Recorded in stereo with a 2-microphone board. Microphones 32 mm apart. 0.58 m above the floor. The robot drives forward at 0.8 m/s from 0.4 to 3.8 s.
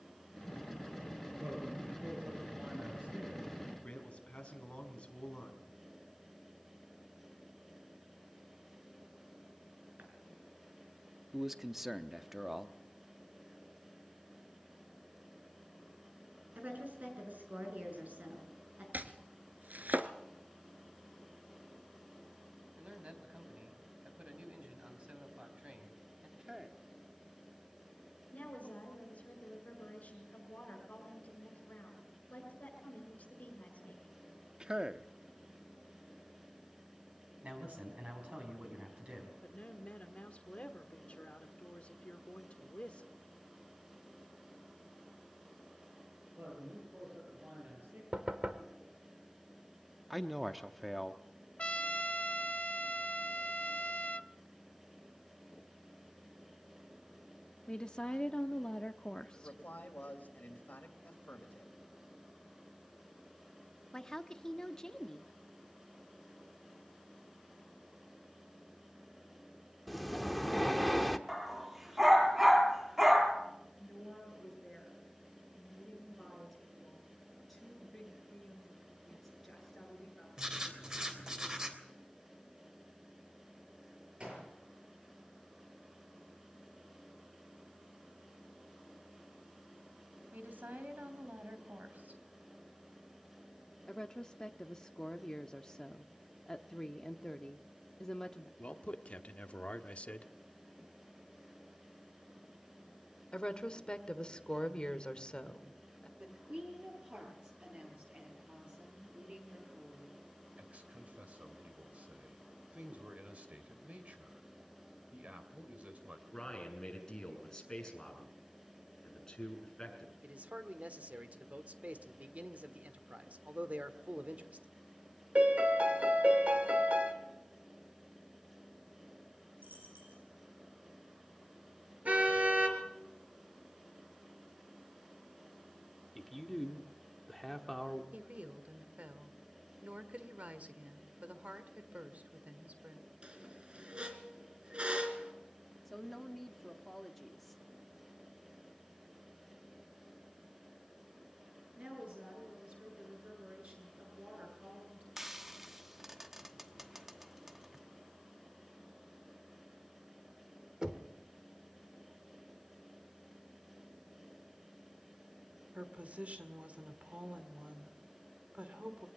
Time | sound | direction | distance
1.4 | a man speaking | 45° right (ahead or behind) | 8 m
3.8 | a man speaking | 35° left (ahead or behind) | 4.5 m
10.0 | a running tap | 70° right (ahead or behind) | 4.5 m
11.3 | a man speaking | 10° right (ahead or behind) | 0.8 m
16.6 | a woman speaking | 65° right (ahead or behind) | 6 m
18.9 | chopping | 70° right (ahead or behind) | 1.2 m
22.8 | a man speaking | 45° right (ahead or behind) | 3.5 m
26.4 | a man speaking | 20° right (ahead or behind) | 1.2 m
28.3 | a woman speaking | 55° left (ahead or behind) | 6 m
34.6 | a man speaking | 30° right (ahead or behind) | 0.7 m
37.4 | a man speaking | 50° right (ahead or behind) | 4 m
39.4 | a woman speaking | 50° left (ahead or behind) | 1.2 m
46.4 | a man speaking | 85° right | 10 m
48.1 | knocking | 40° right (ahead or behind) | 1.4 m
50.1 | a man speaking | 5° right (ahead or behind) | 0.7 m
51.6 | a trumpet | 45° left (ahead or behind) | 0.6 m
57.7 | a woman speaking | 30° left (ahead or behind) | 0.7 m
59.4 | a man speaking | 70° left (ahead or behind) | 3 m
63.9 | a woman speaking | 15° left (ahead or behind) | 1.1 m
69.9 | breathing | 5° right (ahead or behind) | 1.0 m
71.3 | a dog barking | 10° right (ahead or behind) | 4.5 m
73.8 | a woman speaking | centre (ahead or behind) | 9.5 m
80.4 | writing | 20° right (ahead or behind) | 3 m
84.2 | a gunshot | 40° right (ahead or behind) | 6 m
90.3 | a woman speaking | 75° right (ahead or behind) | 3 m
93.9 | a woman speaking | 20° left (ahead or behind) | 0.8 m
98.6 | a man speaking | 45° left (ahead or behind) | 1.2 m
103.3 | a woman speaking | 30° left (ahead or behind) | 1.7 m
106.2 | a woman speaking | 45° right (ahead or behind) | 9.5 m
110.6 | a man speaking | 50° right (ahead or behind) | 3 m
116.3 | a man speaking | 20° left (ahead or behind) | 7 m
120.2 | a man speaking | 60° right (ahead or behind) | 1.5 m
125.3 | a piano | 55° right (ahead or behind) | 1.6 m
129.6 | a dropped coin | 90° right | 9 m
132.1 | a car horn | 50° right (ahead or behind) | 4 m
136.2 | a man speaking | centre (ahead or behind) | 1.7 m
138.1 | a woman speaking | 55° right (ahead or behind) | 1.6 m
143.2 | a squeak | 40° right (ahead or behind) | 2.5 m
145.8 | a woman speaking | 5° left (ahead or behind) | 1.0 m
151.8 | a woman speaking | 45° right (ahead or behind) | 8.5 m
155.2 | frying | 10° right (ahead or behind) | 1.1 m
160.8 | knocking | 25° right (ahead or behind) | 1.6 m
165.8 | a woman speaking | 55° right (ahead or behind) | 1.9 m